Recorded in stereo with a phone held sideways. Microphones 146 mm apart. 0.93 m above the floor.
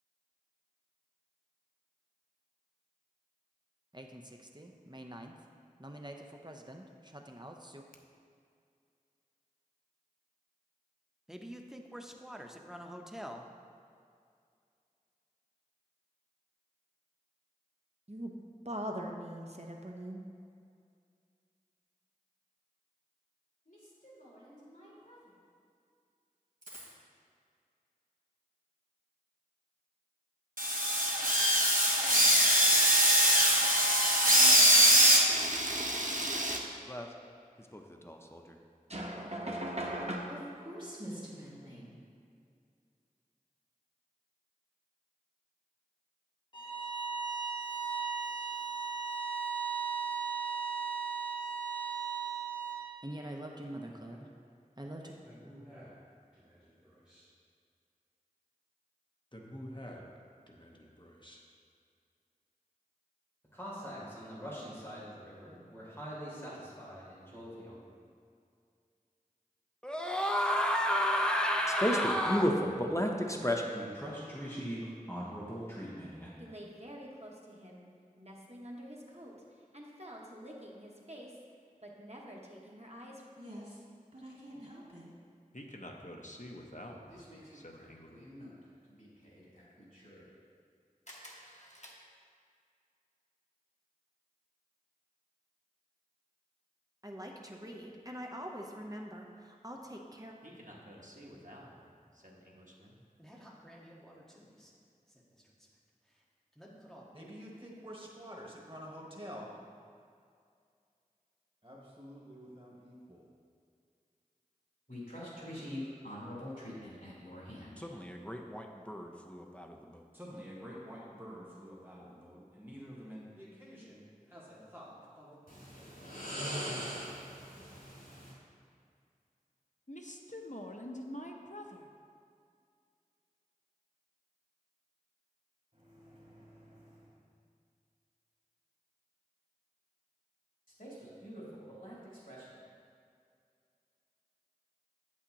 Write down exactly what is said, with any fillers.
eighteen sixty, May ninth, nominated for president, shutting out Su... Maybe you think we're squatters that run a hotel. You bother me, said Eponine. Mister Morland, my brother. Left. He spoke to the tall soldier. Of course, Mister Manley. And yet I loved your mother, Claude. I loved her. And who had? Demanded Bryce. Then who had? Demanded Bryce. The Cossacks on the Russian side of the river were highly satisfied and jovial. His face was beautiful, but lacked expression. And trust to receive honorable treatment. He lay very close to him, nestling under his coat, and fell to licking his face, but never taking her eyes. Yes, but I can't help it. He cannot go to sea without. This makes it perfectly not to be paid at maturity. I like to read, and I always remember. I'll take care. He cannot go to sea without, said the Englishman. And have hot brandy and water too, please, said Mister Inspector. And let me put all. Maybe you think we're squatters that run a hotel. Absolutely without equal. We trust to receive honorable treatment at your hand. Suddenly a great white bird flew up out of the boat. Suddenly a great white bird flew up out of the boat, and neither of the men. The occasion, as I thought, of Mister Morland and my brother. His face was beautiful, but lacked expression.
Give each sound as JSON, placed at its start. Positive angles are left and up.
{"t": 3.9, "sound": "a man speaking", "side_deg": -30, "distance_m": 0.5}
{"t": 7.9, "sound": "a finger snap", "side_deg": 75, "distance_m": 0.6}
{"t": 11.3, "sound": "a man speaking", "side_deg": -5, "distance_m": 0.5}
{"t": 18.1, "sound": "a woman speaking", "side_deg": -50, "distance_m": 0.7}
{"t": 23.6, "sound": "a woman speaking", "side_deg": 65, "distance_m": 2.5}
{"t": 26.6, "sound": "a dropped coin", "side_deg": -65, "distance_m": 1.8}
{"t": 30.6, "sound": "a drill", "side_deg": -70, "distance_m": 1.1}
{"t": 35.3, "sound": "a camera shutter", "side_deg": -60, "distance_m": 0.7}
{"t": 36.8, "sound": "a man speaking", "side_deg": 15, "distance_m": 0.5}
{"t": 38.9, "sound": "knocking", "side_deg": -45, "distance_m": 0.8}
{"t": 40.3, "sound": "a woman speaking", "side_deg": -35, "distance_m": 3.0}
{"t": 46.5, "sound": "a violin", "side_deg": 35, "distance_m": 1.1}
{"t": 53.0, "sound": "a woman speaking", "side_deg": -30, "distance_m": 0.6}
{"t": 55.2, "sound": "a man speaking", "side_deg": -5, "distance_m": 3.0}
{"t": 59.3, "sound": "a man speaking", "side_deg": 35, "distance_m": 0.9}
{"t": 63.4, "sound": "a man speaking", "side_deg": 15, "distance_m": 2.5}
{"t": 69.8, "sound": "a scream", "side_deg": 5, "distance_m": 0.6}
{"t": 71.7, "sound": "a man speaking", "side_deg": 20, "distance_m": 0.6}
{"t": 73.7, "sound": "a man speaking", "side_deg": 15, "distance_m": 1.1}
{"t": 76.4, "sound": "a woman speaking", "side_deg": -50, "distance_m": 1.0}
{"t": 83.4, "sound": "a woman speaking", "side_deg": -60, "distance_m": 1.9}
{"t": 85.5, "sound": "a man speaking", "side_deg": 60, "distance_m": 0.7}
{"t": 87.1, "sound": "a man speaking", "side_deg": 75, "distance_m": 3.0}
{"t": 91.1, "sound": "a camera shutter", "side_deg": 55, "distance_m": 0.9}
{"t": 97.0, "sound": "a woman speaking", "side_deg": -25, "distance_m": 0.8}
{"t": 100.4, "sound": "a man speaking", "side_deg": -65, "distance_m": 1.1}
{"t": 103.2, "sound": "a man speaking", "side_deg": 5, "distance_m": 1.4}
{"t": 107.1, "sound": "a man speaking", "side_deg": -35, "distance_m": 1.1}
{"t": 111.6, "sound": "a man speaking", "side_deg": -40, "distance_m": 1.4}
{"t": 114.9, "sound": "a man speaking", "side_deg": 75, "distance_m": 3.0}
{"t": 117.8, "sound": "a man speaking", "side_deg": 10, "distance_m": 0.5}
{"t": 120.1, "sound": "a man speaking", "side_deg": -15, "distance_m": 1.1}
{"t": 123.3, "sound": "a man speaking", "side_deg": -15, "distance_m": 2.0}
{"t": 125.5, "sound": "snoring", "side_deg": 85, "distance_m": 2.5}
{"t": 129.9, "sound": "a woman speaking", "side_deg": 55, "distance_m": 0.6}
{"t": 135.7, "sound": "a microwave", "side_deg": -55, "distance_m": 1.4}
{"t": 140.7, "sound": "a man speaking", "side_deg": 75, "distance_m": 2.5}